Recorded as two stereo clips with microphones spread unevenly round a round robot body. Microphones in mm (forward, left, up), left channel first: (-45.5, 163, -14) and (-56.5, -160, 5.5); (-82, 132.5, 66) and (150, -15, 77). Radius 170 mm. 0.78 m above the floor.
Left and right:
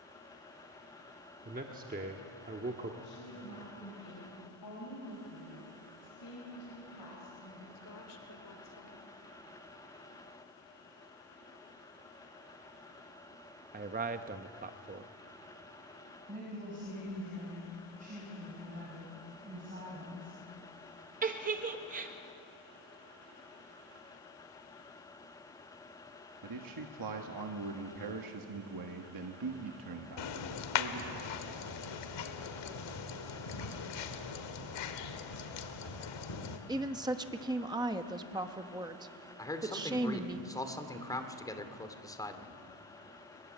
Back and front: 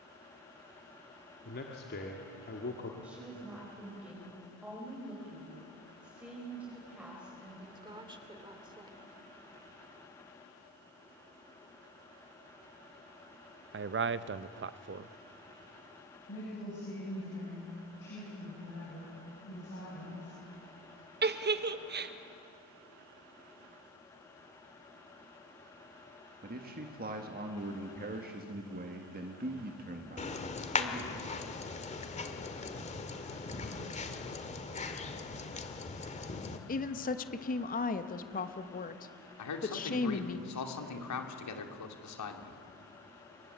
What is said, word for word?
The next day, I woke up. She was not thinking, only looking, seeing us pass and gosh, the backside. I arrived on the platform. It was the safety train, tricky forever, in silence. But if she flies onward and perishes midway, then do ye turn back. Even such became I at those proffered words. I heard but something breathe, me. Saw something crouched together close beside me.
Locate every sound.
1.4 s a man speaking: 155° right, 1.5 m
3.0 s a woman speaking: 55° left, 5 m
7.8 s a woman speaking: 40° left, 3 m
13.7 s a man speaking: 35° right, 0.8 m
16.3 s a woman speaking: 155° right, 5.5 m
21.2 s a giggle: 40° right, 1.1 m
26.4 s a man speaking: 85° right, 1.5 m
30.2 s ticking: 80° left, 1.6 m
36.7 s a woman speaking: 170° right, 1.2 m
39.4 s a man speaking: 165° left, 2.5 m